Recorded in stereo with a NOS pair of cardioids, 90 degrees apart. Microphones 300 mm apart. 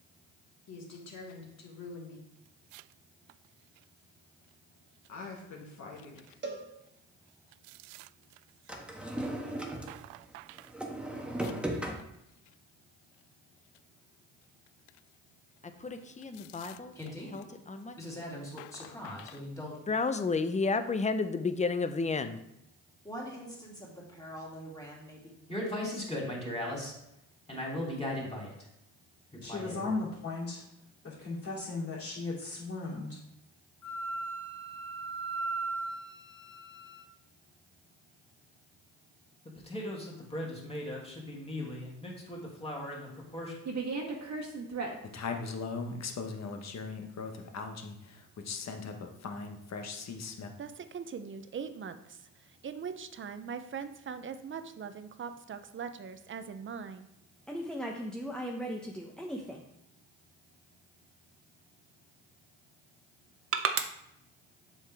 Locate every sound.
0.7 s a woman speaking: 55° left, 2.5 m
5.1 s a woman speaking: 60° left, 1.5 m
6.4 s a cowbell: 35° right, 1.4 m
8.7 s a drawer: 5° right, 1.2 m
15.6 s a woman speaking: 25° left, 0.9 m
16.9 s a woman speaking: 10° left, 3 m
19.9 s a woman speaking: 20° left, 0.5 m
23.1 s a woman speaking: 10° left, 2.5 m
25.5 s a man speaking: 20° left, 3.5 m
29.4 s a woman speaking: 45° left, 3 m
33.8 s a flute: 60° left, 1.9 m
39.5 s a man speaking: 20° left, 2.5 m
43.6 s a woman speaking: 60° right, 1.5 m
45.0 s a man speaking: 55° left, 1.3 m
50.6 s a woman speaking: 40° right, 0.7 m
57.5 s a woman speaking: 5° left, 0.8 m
63.5 s crushing: 45° right, 0.8 m